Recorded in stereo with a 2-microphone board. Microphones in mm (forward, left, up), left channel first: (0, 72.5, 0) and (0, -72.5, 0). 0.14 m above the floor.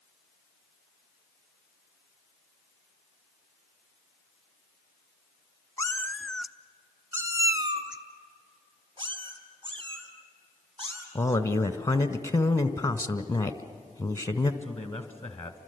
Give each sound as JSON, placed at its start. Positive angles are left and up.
{"t": 5.8, "sound": "a cat meowing", "side_deg": 20, "distance_m": 0.6}
{"t": 11.2, "sound": "a man speaking", "side_deg": 20, "distance_m": 1.1}
{"t": 14.6, "sound": "a man speaking", "side_deg": 15, "distance_m": 1.6}